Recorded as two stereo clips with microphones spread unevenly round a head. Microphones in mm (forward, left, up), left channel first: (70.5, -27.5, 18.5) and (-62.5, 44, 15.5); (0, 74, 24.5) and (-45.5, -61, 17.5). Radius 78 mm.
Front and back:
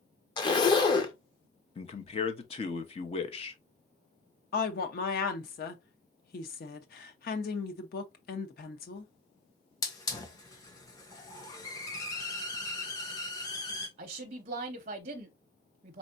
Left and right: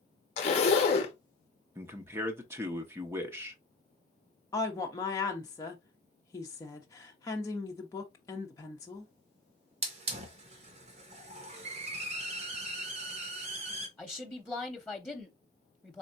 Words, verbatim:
You can compare the two if you wish. I want my answer, he said, handing me the book and the pencil. I should be blind if I didn't,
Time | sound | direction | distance
0.4 | a zipper | 30° left | 0.8 m
1.8 | a man speaking | 45° right | 0.8 m
4.5 | a woman speaking | straight ahead | 0.9 m
9.8 | a hiss | 90° right | 1.0 m
14.0 | a woman speaking | 150° left | 0.7 m